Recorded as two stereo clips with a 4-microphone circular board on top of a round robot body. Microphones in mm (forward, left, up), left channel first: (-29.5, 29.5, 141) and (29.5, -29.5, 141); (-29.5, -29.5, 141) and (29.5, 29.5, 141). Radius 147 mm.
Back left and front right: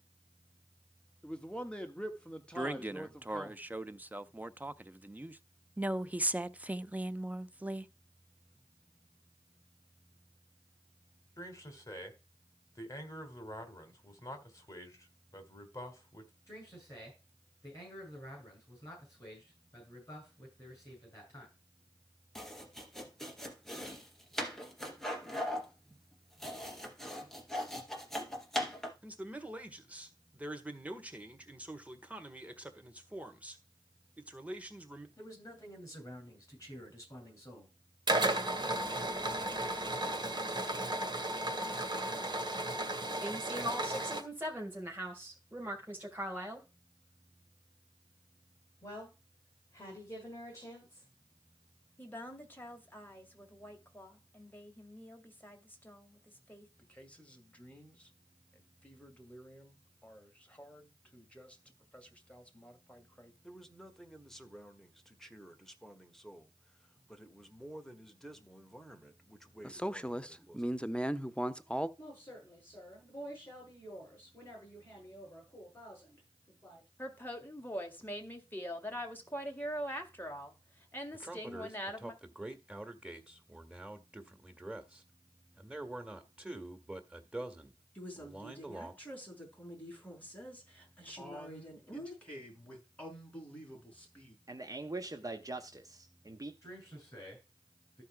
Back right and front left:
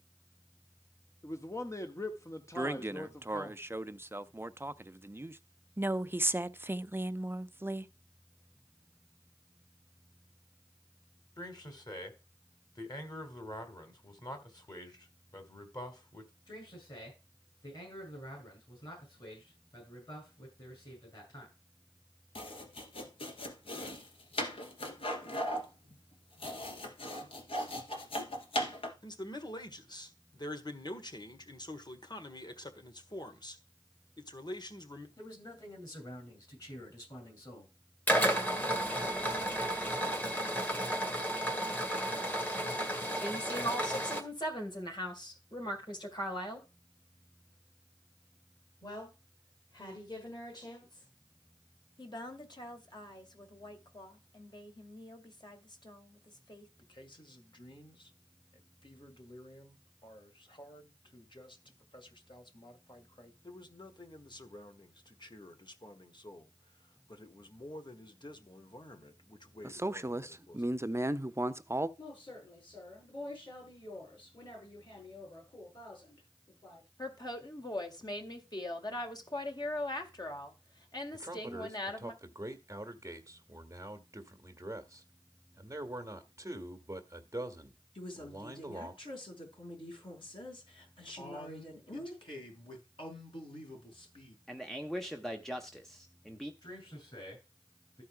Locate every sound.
1.2 s a man speaking: 155° right, 1.3 m
2.5 s a man speaking: 10° left, 0.9 m
5.8 s a woman speaking: 10° left, 0.8 m
11.4 s a man speaking: 175° right, 3 m
16.5 s a man speaking: 170° right, 7.5 m
22.4 s chopping: 140° right, 1.8 m
29.0 s a man speaking: 115° right, 1.9 m
35.2 s a man speaking: 170° right, 7 m
38.1 s a drill: 65° right, 2.5 m
43.2 s a woman speaking: 115° right, 3 m
48.8 s a woman speaking: 170° right, 3.5 m
52.0 s a woman speaking: 160° right, 3 m
56.8 s a man speaking: 150° right, 2.5 m
63.4 s a man speaking: 140° right, 2 m
69.6 s a man speaking: 70° left, 1.0 m
72.0 s a woman speaking: 160° right, 9.5 m
77.0 s a woman speaking: 160° right, 2 m
81.1 s a man speaking: 30° left, 1.7 m
88.0 s a woman speaking: 150° right, 5.5 m
91.2 s a man speaking: 150° right, 5 m
94.5 s a man speaking: 50° right, 1.3 m
96.6 s a man speaking: 170° right, 7 m